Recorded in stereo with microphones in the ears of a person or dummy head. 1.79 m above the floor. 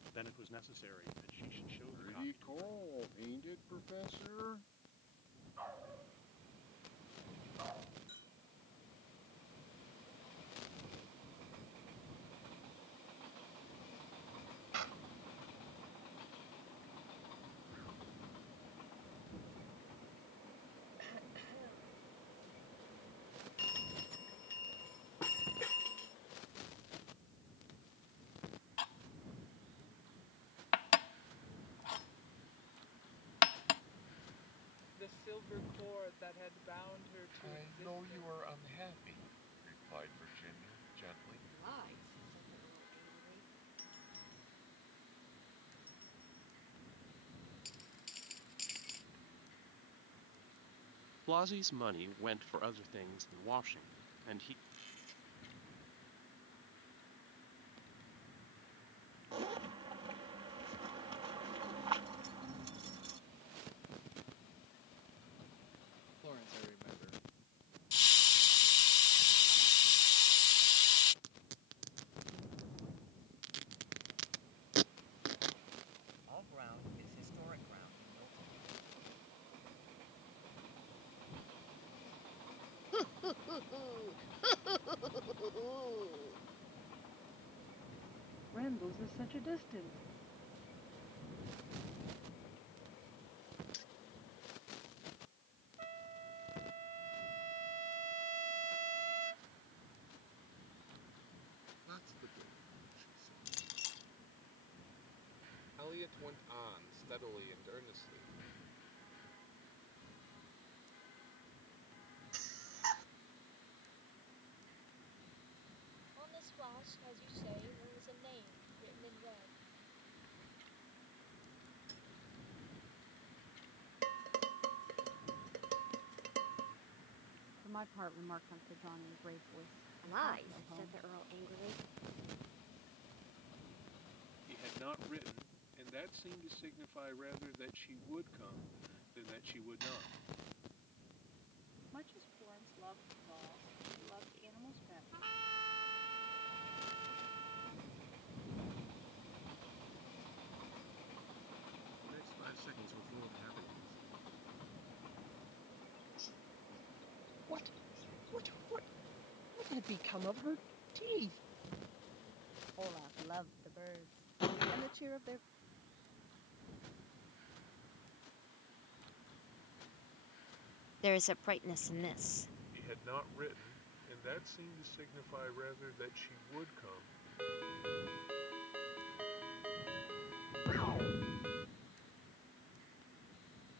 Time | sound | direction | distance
0.1 | a man speaking | 35° left (ahead or behind) | ?
1.9 | a man speaking | 30° left (ahead or behind) | ?
5.6 | a dog barking | 5° right (ahead or behind) | ?
8.1 | a clink | 15° right (ahead or behind) | ?
14.7 | a clap | 70° right (ahead or behind) | ?
17.7 | an explosion | 5° right (ahead or behind) | ?
21.0 | throat clearing | 55° right (ahead or behind) | ?
23.6 | a bell | 15° left (ahead or behind) | ?
26.5 | an explosion | 75° right (ahead or behind) | ?
28.8 | cutlery clinking | 40° left (ahead or behind) | ?
35.0 | a woman speaking | 15° left (ahead or behind) | ?
37.4 | a man speaking | 10° right (ahead or behind) | ?
41.5 | a woman speaking | 65° right (ahead or behind) | ?
43.8 | a doorbell | 5° right (ahead or behind) | ?
47.6 | a dropped coin | centre (ahead or behind) | ?
51.3 | a woman speaking | 70° right (ahead or behind) | ?
54.6 | a squeak | 35° right (ahead or behind) | ?
59.3 | a zipper | 25° right (ahead or behind) | ?
66.2 | a man speaking | 55° left (ahead or behind) | ?
67.9 | a hiss | 25° left (ahead or behind) | ?
71.2 | tearing paper | 60° right (ahead or behind) | ?
76.3 | a man speaking | 45° right (ahead or behind) | ?
82.9 | laughter | 5° left (ahead or behind) | ?
88.5 | a woman speaking | 10° left (ahead or behind) | ?
93.7 | keys jangling | 30° left (ahead or behind) | ?
95.8 | a trumpet | 30° right (ahead or behind) | ?
101.9 | a man speaking | 80° right | ?
103.5 | a clink | 70° left (ahead or behind) | ?
105.8 | a man speaking | 20° right (ahead or behind) | ?
112.3 | breathing | 75° right (ahead or behind) | ?
116.2 | a woman speaking | 30° right (ahead or behind) | ?
121.9 | a squeak | 15° right (ahead or behind) | ?
124.0 | dishes clattering | 40° right (ahead or behind) | ?
127.6 | a woman speaking | 20° right (ahead or behind) | ?
130.0 | a woman speaking | 50° right (ahead or behind) | ?
134.5 | a man speaking | 10° right (ahead or behind) | ?
139.8 | a gunshot | 65° right (ahead or behind) | ?
141.9 | a woman speaking | 5° right (ahead or behind) | ?
145.1 | a trumpet | 25° right (ahead or behind) | ?
152.0 | a man speaking | 60° right (ahead or behind) | ?
156.0 | a bird | 90° left | ?
157.5 | a woman speaking | 20° right (ahead or behind) | ?
162.8 | a woman speaking | 15° right (ahead or behind) | ?
164.4 | a whoosh | 30° left (ahead or behind) | ?
171.0 | a woman speaking | 40° left (ahead or behind) | ?
172.7 | a man speaking | 10° right (ahead or behind) | ?
177.4 | a ringtone | 5° right (ahead or behind) | ?
180.7 | an explosion | 25° left (ahead or behind) | ?